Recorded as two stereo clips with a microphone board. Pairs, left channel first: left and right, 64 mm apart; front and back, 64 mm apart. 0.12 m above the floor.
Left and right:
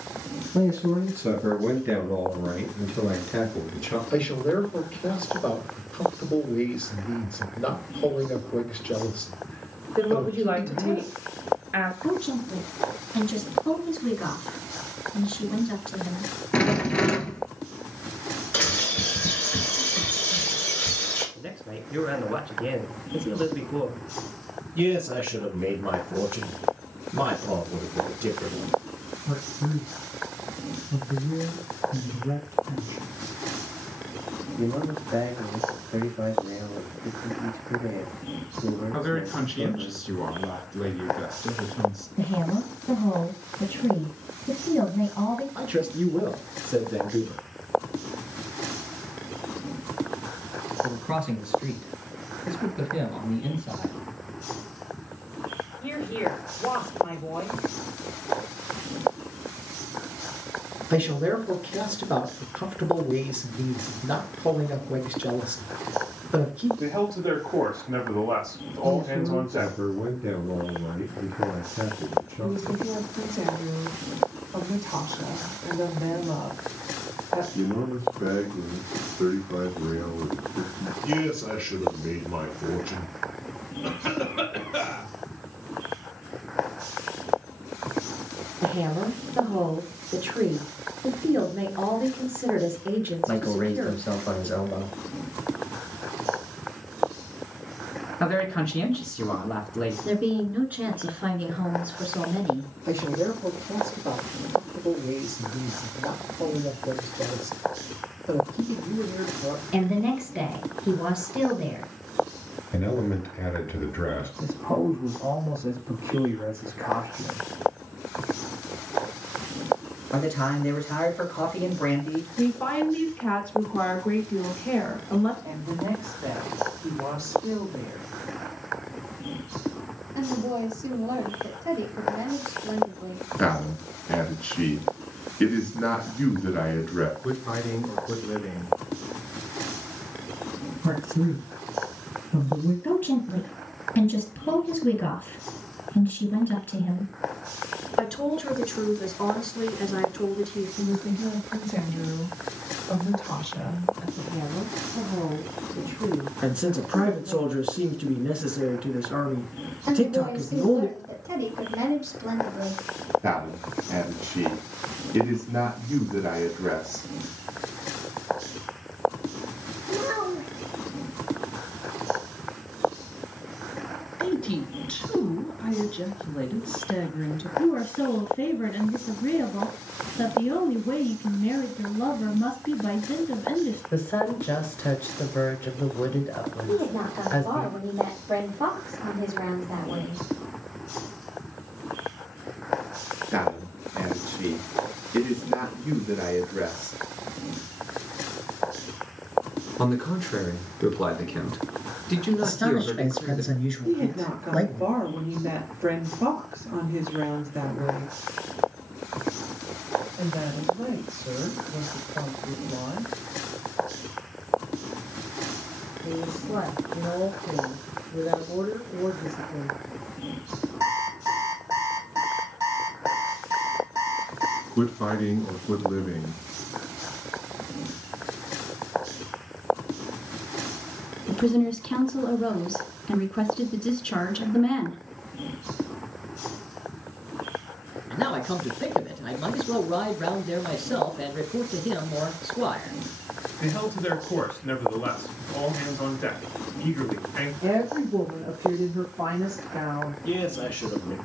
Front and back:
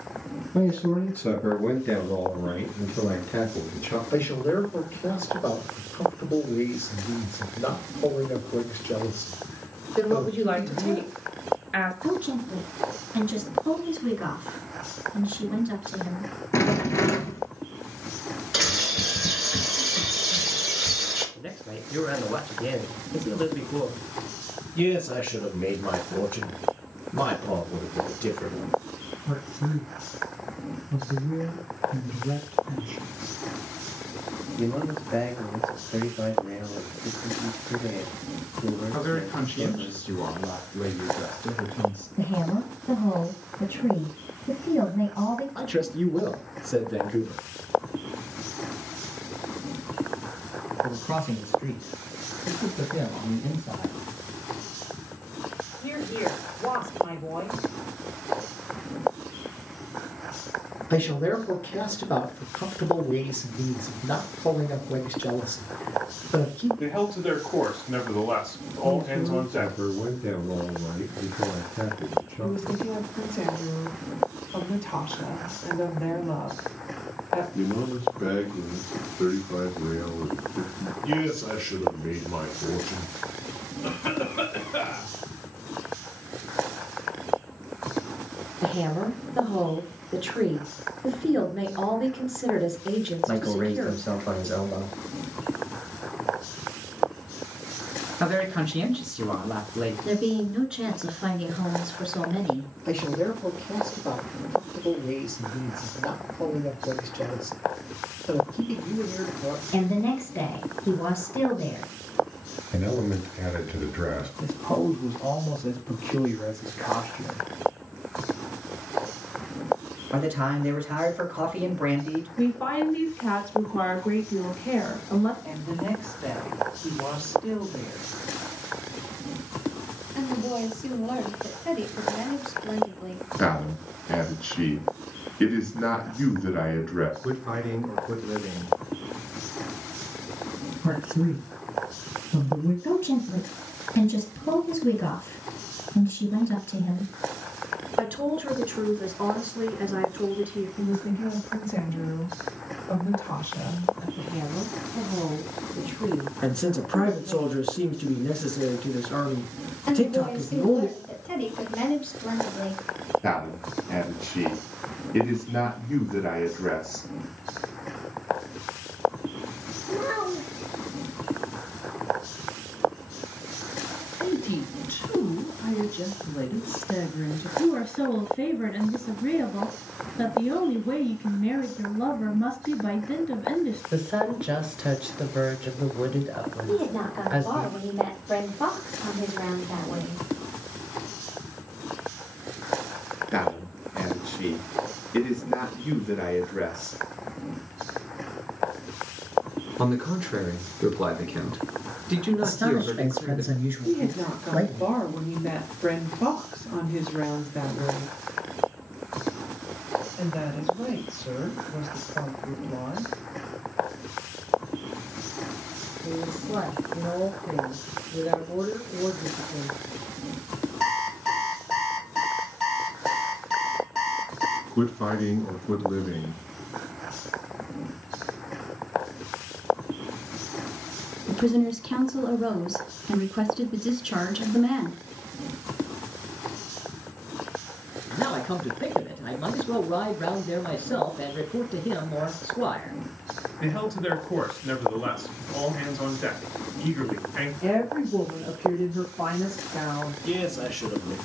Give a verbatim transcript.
My scoring sucker went down all right until I tackled the chop. I shall therefore cast about comfortable ways and means of not pulling up Greg's jealousy. Then what would you like to do? Ask. Go gently and just pull his wig off. And she went up to him. Next night, you were on the watch again. Let's see this before. Yes, I should have made my fortune. My part would have been different. Part three of the year in direct action. The amount of bag is thirty-five nail or fifty each per day. Silver. How very conscientious you are, Lady Augusta, her tones. The hammer, the hoe, the tree, the field may all be. I trust you will, said Vancouver. They were crossing the street. This would put him on the inside. Here, here, Wasp, my boy. I shall therefore cast about for comfortable ways and means of not calling up Greg's jealousy, but of keeping. They held to their course, nevertheless, with all hands on deck. Went down all right until I tackled the chop. He was thinking of Prince Andrew, of Natasha, and of their love. At the enormous bag limits of thirty-five real and fifty. Yes, I should have made my fortune. The hammer, the hoe, the tree, the field may all be considered as agents. Michael raised himself on his elbow. How very conscientious you are, laughed Lady. There being no chance of finding homes for so many. I shall therefore cast about for comfortable ways and means of not calling up Greg's jealousy, but of keeping you in your department. And the next day, he was still there. An element added to the dress. His pose was almost as peculiar as his costume. By the time they retired for coffee and brandy, we find these cats require a great deal of care, unless. And the next day, he was still there. And the boys soon learned that Teddy could manage splendidly. Adam, added she, it is not you that I address. Quit fighting or quit living. Part three of the wig. Go gently and just pull his wig off. And she went up to him. I told her the truth as honestly as I've told it here. He was thinking of Prince Andrew, of Natasha, at the hammer, the hoe, the tree. And since a private soldier seems to be necessary to this army, and TikTok is the only. That Teddy could manage splendidly. Adam, added she, it is not you that I address. Mouth. Eighty-two, I ejaculated, staggering to. You are so ill-favored and disagreeable that the only way you can merit your lover must be by dint of industry. The sun just touched the verge of the wooded uplands. He had not gone far when he met Bren Fox on his rounds that way. Adam, added she, it is not you that I address. On the contrary, replied the Count. Did you not hear her declare that unusual he had not gone lightning. far when he met Bren Fox on his rounds that way? And that is right, sir, was the prompt reply. He was slack in all things, without order or discipline. Quit fighting or quit living. The prisoner's counsel arose and requested the discharge of the man. And now I come to think of it, I might as well ride round there myself and report to him or Squire. They held to their course, nevertheless, with all hands on deck, eagerly, and every woman appeared in her finest gown. Yes, I should have made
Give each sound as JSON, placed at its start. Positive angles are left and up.
{"t": 0.5, "sound": "a man speaking", "azimuth_deg": -65, "distance_m": 3.5}
{"t": 4.1, "sound": "a man speaking", "azimuth_deg": 35, "distance_m": 2.0}
{"t": 10.0, "sound": "a woman speaking", "azimuth_deg": -90, "distance_m": 2.5}
{"t": 12.0, "sound": "a woman speaking", "azimuth_deg": 145, "distance_m": 1.7}
{"t": 16.5, "sound": "a rattle", "azimuth_deg": 20, "distance_m": 0.8}
{"t": 18.5, "sound": "a bird", "azimuth_deg": 105, "distance_m": 1.8}
{"t": 21.4, "sound": "a man speaking", "azimuth_deg": -75, "distance_m": 1.0}
{"t": 24.8, "sound": "a man speaking", "azimuth_deg": -50, "distance_m": 2.5}
{"t": 29.3, "sound": "a man speaking", "azimuth_deg": -105, "distance_m": 2.5}
{"t": 34.6, "sound": "a man speaking", "azimuth_deg": -75, "distance_m": 2.0}
{"t": 38.9, "sound": "a man speaking", "azimuth_deg": -5, "distance_m": 1.3}
{"t": 42.2, "sound": "a woman speaking", "azimuth_deg": 35, "distance_m": 2.0}
{"t": 45.5, "sound": "a man speaking", "azimuth_deg": -85, "distance_m": 1.1}
{"t": 50.8, "sound": "a man speaking", "azimuth_deg": -20, "distance_m": 1.9}
{"t": 55.8, "sound": "a woman speaking", "azimuth_deg": 40, "distance_m": 1.7}
{"t": 60.9, "sound": "a man speaking", "azimuth_deg": -40, "distance_m": 1.9}
{"t": 66.8, "sound": "a man speaking", "azimuth_deg": -90, "distance_m": 3.0}
{"t": 68.8, "sound": "a man speaking", "azimuth_deg": -120, "distance_m": 2.0}
{"t": 72.4, "sound": "a woman speaking", "azimuth_deg": -70, "distance_m": 2.5}
{"t": 77.5, "sound": "a man speaking", "azimuth_deg": -85, "distance_m": 2.5}
{"t": 81.0, "sound": "a man speaking", "azimuth_deg": -95, "distance_m": 1.8}
{"t": 83.8, "sound": "a cough", "azimuth_deg": -5, "distance_m": 2.0}
{"t": 88.6, "sound": "a woman speaking", "azimuth_deg": -95, "distance_m": 1.9}
{"t": 93.3, "sound": "a man speaking", "azimuth_deg": 50, "distance_m": 1.9}
{"t": 98.2, "sound": "a man speaking", "azimuth_deg": 135, "distance_m": 1.1}
{"t": 100.0, "sound": "a woman speaking", "azimuth_deg": -115, "distance_m": 1.2}
{"t": 102.8, "sound": "a man speaking", "azimuth_deg": -75, "distance_m": 2.0}
{"t": 109.7, "sound": "a woman speaking", "azimuth_deg": -30, "distance_m": 2.0}
{"t": 112.7, "sound": "a man speaking", "azimuth_deg": 120, "distance_m": 1.7}
{"t": 114.4, "sound": "a man speaking", "azimuth_deg": -75, "distance_m": 2.5}
{"t": 120.1, "sound": "a man speaking", "azimuth_deg": 140, "distance_m": 1.3}
{"t": 122.4, "sound": "a woman speaking", "azimuth_deg": 45, "distance_m": 1.9}
{"t": 125.4, "sound": "a woman speaking", "azimuth_deg": -75, "distance_m": 3.0}
{"t": 130.2, "sound": "a woman speaking", "azimuth_deg": -85, "distance_m": 2.0}
{"t": 133.4, "sound": "a man speaking", "azimuth_deg": 50, "distance_m": 1.4}
{"t": 137.2, "sound": "a man speaking", "azimuth_deg": 155, "distance_m": 1.1}
{"t": 140.8, "sound": "a man speaking", "azimuth_deg": -115, "distance_m": 2.5}
{"t": 142.8, "sound": "a woman speaking", "azimuth_deg": 40, "distance_m": 2.0}
{"t": 148.0, "sound": "a woman speaking", "azimuth_deg": 155, "distance_m": 1.2}
{"t": 150.8, "sound": "a woman speaking", "azimuth_deg": 10, "distance_m": 1.7}
{"t": 154.2, "sound": "a woman speaking", "azimuth_deg": -105, "distance_m": 3.0}
{"t": 156.4, "sound": "a man speaking", "azimuth_deg": -50, "distance_m": 1.5}
{"t": 159.9, "sound": "a woman speaking", "azimuth_deg": -70, "distance_m": 3.0}
{"t": 163.2, "sound": "a man speaking", "azimuth_deg": -85, "distance_m": 2.0}
{"t": 169.9, "sound": "a child speaking", "azimuth_deg": -75, "distance_m": 2.5}
{"t": 174.2, "sound": "a woman speaking", "azimuth_deg": 25, "distance_m": 1.3}
{"t": 177.6, "sound": "a woman speaking", "azimuth_deg": 60, "distance_m": 1.7}
{"t": 183.9, "sound": "a woman speaking", "azimuth_deg": 120, "distance_m": 1.6}
{"t": 186.7, "sound": "a woman speaking", "azimuth_deg": -95, "distance_m": 3.0}
{"t": 193.3, "sound": "a man speaking", "azimuth_deg": -70, "distance_m": 1.6}
{"t": 199.8, "sound": "a man speaking", "azimuth_deg": 165, "distance_m": 1.2}
{"t": 202.4, "sound": "a man speaking", "azimuth_deg": 165, "distance_m": 1.3}
{"t": 203.8, "sound": "a woman speaking", "azimuth_deg": -70, "distance_m": 2.0}
{"t": 210.2, "sound": "a woman speaking", "azimuth_deg": -95, "distance_m": 3.5}
{"t": 216.0, "sound": "a woman speaking", "azimuth_deg": -110, "distance_m": 3.0}
{"t": 220.8, "sound": "an alarm clock", "azimuth_deg": -85, "distance_m": 2.0}
{"t": 224.7, "sound": "a man speaking", "azimuth_deg": 20, "distance_m": 1.2}
{"t": 231.3, "sound": "a woman speaking", "azimuth_deg": 125, "distance_m": 1.2}
{"t": 238.1, "sound": "a man speaking", "azimuth_deg": -5, "distance_m": 1.1}
{"t": 243.6, "sound": "a man speaking", "azimuth_deg": 85, "distance_m": 1.7}
{"t": 247.6, "sound": "a woman speaking", "azimuth_deg": -90, "distance_m": 2.0}
{"t": 250.2, "sound": "a man speaking", "azimuth_deg": 90, "distance_m": 1.2}